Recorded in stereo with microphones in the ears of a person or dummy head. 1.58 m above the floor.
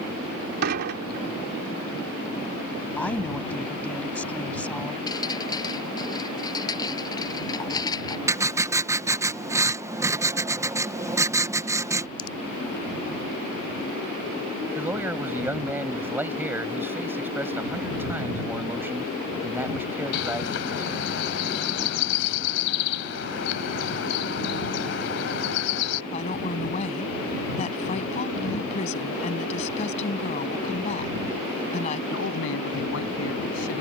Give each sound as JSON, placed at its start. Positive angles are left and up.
{"t": 0.6, "sound": "dishes clattering", "side_deg": -55}
{"t": 3.0, "sound": "a woman speaking", "side_deg": 15}
{"t": 5.1, "sound": "dripping", "side_deg": 30}
{"t": 8.3, "sound": "writing", "side_deg": -10}
{"t": 12.2, "sound": "a pop", "side_deg": 80}
{"t": 14.8, "sound": "a man speaking", "side_deg": -5}
{"t": 20.1, "sound": "a bird", "side_deg": 60}
{"t": 26.1, "sound": "a woman speaking", "side_deg": 35}
{"t": 32.1, "sound": "a man speaking", "side_deg": 70}